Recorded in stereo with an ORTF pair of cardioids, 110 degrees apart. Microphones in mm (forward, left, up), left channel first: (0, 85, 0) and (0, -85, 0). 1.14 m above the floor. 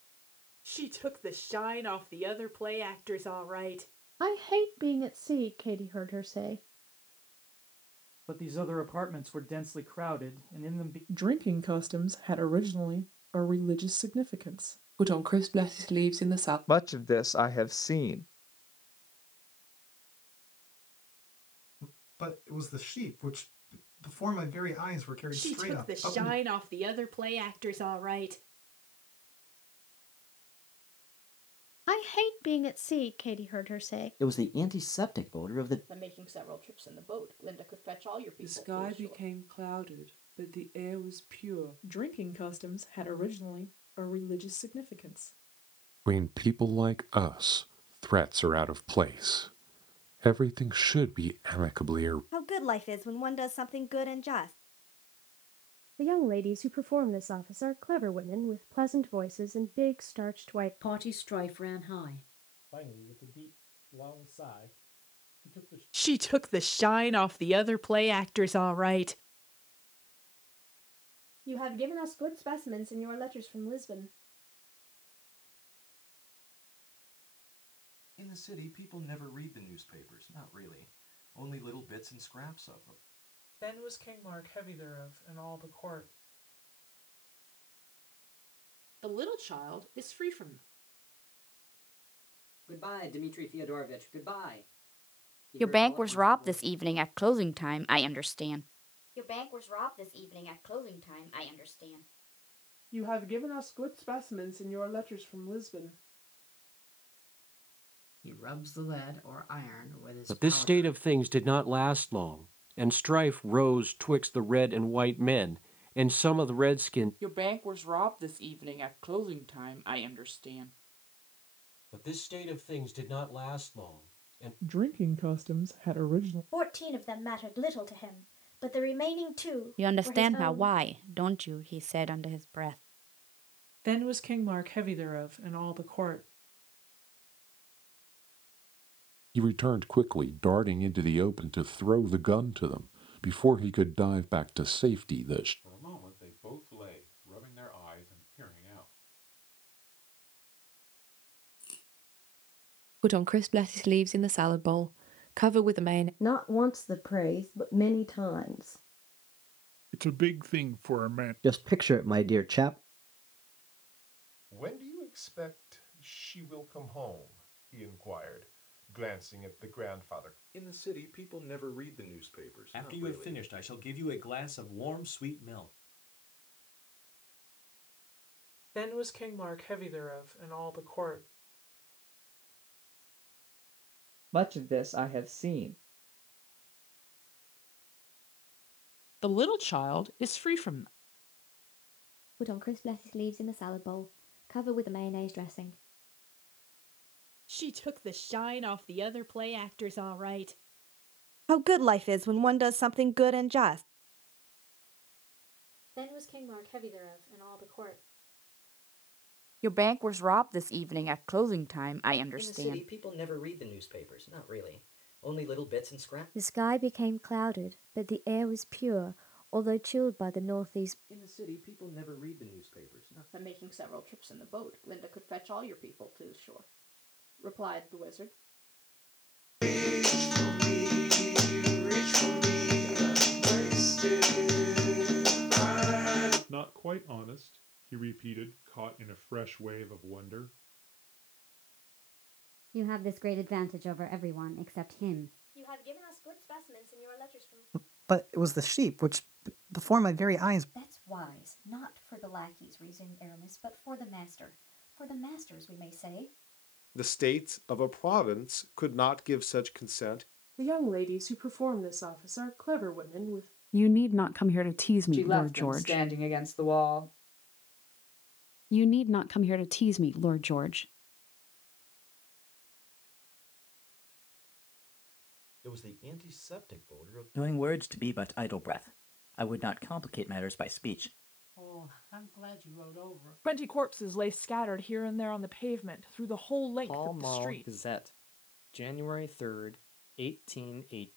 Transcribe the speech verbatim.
She took the shine off the other play actors, all right. I hate being at sea, Katie heard her say. But these other apartments were densely crowded, and in them... Be- Drinking customs had originally a religious significance. Put on Chris Bless's sleeves in the south. Much of this I have seen. But it was the sheep, which before my very eyes were carried she straight up. She took the shine off the other play actors, all right. I hate being at sea, Katie heard her say. It was the antiseptic odor of the... By making several trips in the boat, Glinda could fetch all your people. The sky became clouded, but the air was pure. Drinking customs had originally a religious significance. Between people like us, threats are out of place. Everything should be amicably... Er- How good life is when one does something good and just. The young ladies who perform this office are clever women with pleasant voices and big, starched white... Party strife ran high. Finally, with a deep, long sigh, she took the... Sh- she took the shine off the other play actors, all right. You have given us good specimens in your letters from Lisbon. In the city, people never read the newspapers. Not really. Only little bits and scraps of them. Then was King Mark heavy thereof, and all the court. The little child is free from them. Goodbye, Dmitri Fyodorovich. Goodbye. Your bank was robbed this evening at closing time, I understand. Your bank was robbed this evening at closing time, I understand. You have given us good specimens in your letters from Lisbon. He rubs the lead or iron with his But this powder. State of things did not last long, and strife rose twixt the red and white men, and some of the redskins... Your bank was robbed this evening at closing time, I understand. But this state of things did not last long, and... Drinking customs had original... Fourteen of them mattered little to him, but the remaining two... You understand now why, don't you? He said under his breath. Then was King Mark heavy thereof, and all the court. He returned quickly, darting into the open to throw the gun to them. Before he could dive back to safety, the... Sh- For a moment, they both lay, rubbing their eyes and peering out. Put on Chris Bless's leaves in the salad bowl. Cover with the mayonnaise. Not once the praise, but many times. It's a big thing for a man. Just picture it, my dear chap. When do you expect she will come home? He inquired, glancing at the grandfather. In the city, people never read the newspapers. After you really. have finished, I shall give you a glass of warm, sweet milk. Then was King Mark heavy thereof, and all the court. Much of this I have seen. The little child is free from them. Put on Chris Bless's leaves in the salad bowl. Cover with the mayonnaise dressing. She took the shine off the other play actors, all right. How good life is when one does something good and just. Then was King Mark heavy thereof, and all the court. Your bank was robbed this evening at closing time, I understand. In the city, people never read the newspapers. Not really. Only little bits and scraps. The sky became clouded, but the air was pure, although chilled by the northeast. In the city, people never read the newspapers. Not by making several trips in the boat, Glinda could fetch all your people to the shore, replied the wizard. Reach for me, reach for me, I'm Not quite honest, he repeated, caught in a fresh wave of wonder. You have this great advantage over everyone except him. You have given us good specimens in your letters from... But it was the sheep, which, before my very eyes... That's wise. Not for the lackeys, resumed Aramis, but for the master. For the masters, we may say. The states of a province could not give such consent. The young ladies who perform this office are clever women with... You need not come here to tease me, she Lord left George. Them standing against the wall. You need not come here to tease me, Lord George. It was the antiseptic odor of... Knowing words to be but idle breath. I would not complicate matters by speech. Oh, I'm glad you rode over. Twenty corpses lay scattered here and there on the pavement through the whole length Pall of the Mall street. Gazette, January third, eighteen eight.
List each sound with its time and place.
0.7 s a woman speaking: 10° right, 3.5 m
4.2 s a woman speaking: 20° right, 1.0 m
8.3 s a man speaking: 5° right, 1.9 m
11.1 s a woman speaking: 25° right, 1.8 m
15.0 s a woman speaking: 25° right, 1.9 m
16.7 s a woman speaking: 20° left, 0.7 m
21.8 s a man speaking: 50° left, 6 m
25.3 s a woman speaking: 55° right, 3 m
31.9 s a woman speaking: 45° left, 0.8 m
34.2 s a man speaking: 25° left, 1.6 m
35.9 s a woman speaking: 35° right, 3.5 m
38.4 s a woman speaking: 60° right, 3 m
41.8 s a woman speaking: 45° left, 2.5 m
46.1 s a man speaking: 25° right, 0.7 m
52.3 s a woman speaking: 45° left, 1.5 m
56.0 s a woman speaking: 55° right, 0.6 m
60.8 s a woman speaking: 65° left, 2.5 m
62.7 s a man speaking: 60° left, 5 m
65.9 s a woman speaking: straight ahead, 0.7 m
71.5 s a woman speaking: 25° right, 2 m
78.2 s a man speaking: 20° left, 7.5 m
83.6 s a woman speaking: 25° left, 8 m
89.0 s a woman speaking: 55° right, 3.5 m
92.7 s a man speaking: 25° left, 7.5 m
95.6 s a woman speaking: straight ahead, 0.5 m
99.2 s a woman speaking: 40° left, 5 m
102.9 s a woman speaking: 5° left, 2.5 m
108.2 s a man speaking: 20° left, 8 m
110.3 s a man speaking: 10° right, 0.8 m
117.2 s a woman speaking: 30° right, 2.5 m
121.9 s a man speaking: 35° left, 6.5 m
124.6 s a woman speaking: 45° right, 0.6 m
126.5 s a woman speaking: 20° left, 4.5 m
129.8 s a woman speaking: 40° right, 0.6 m
133.8 s a woman speaking: 55° right, 2 m
139.3 s a man speaking: 30° right, 0.8 m
145.6 s a man speaking: 35° left, 7.5 m
151.6 s a crack: 30° left, 3 m
153.0 s a woman speaking: 50° right, 0.7 m
156.2 s a woman speaking: 20° left, 1.6 m
159.9 s a man speaking: 65° right, 0.7 m
161.4 s a man speaking: 25° right, 0.6 m
164.5 s a man speaking: straight ahead, 5 m
170.5 s a man speaking: 15° left, 4.5 m
172.7 s a man speaking: 55° left, 2.5 m
178.8 s a woman speaking: 5° left, 5.5 m
184.3 s a woman speaking: 40° right, 1.1 m
189.2 s a woman speaking: 40° left, 0.8 m
192.4 s a woman speaking: 55° left, 0.9 m
197.5 s a woman speaking: 35° right, 1.4 m
201.5 s a woman speaking: 35° right, 0.6 m
206.0 s a woman speaking: 20° right, 4 m
209.6 s a woman speaking: 15° right, 0.6 m
212.4 s a man speaking: 40° left, 4 m
216.3 s a woman speaking: 15° right, 0.7 m
221.1 s a man speaking: 20° left, 3.5 m
223.3 s a woman speaking: 20° right, 3 m
229.6 s a guitar: 5° left, 1.8 m
236.5 s a man speaking: 40° right, 1.5 m
242.7 s a woman speaking: 65° right, 0.9 m
245.6 s a woman speaking: 35° left, 7 m
247.7 s a man speaking: 20° right, 0.7 m
250.8 s a woman speaking: 25° left, 8 m
256.9 s a man speaking: 60° left, 1.0 m
260.6 s a woman speaking: 20° right, 3.5 m
263.7 s a woman speaking: 15° left, 0.8 m
265.1 s a woman speaking: 35° left, 3.5 m
268.7 s a woman speaking: 40° left, 0.6 m
275.6 s a man speaking: straight ahead, 5 m
277.4 s a man speaking: 15° left, 1.1 m
281.6 s a man speaking: 45° left, 7 m
283.4 s a woman speaking: 10° left, 0.9 m
286.8 s a man speaking: 35° left, 1.2 m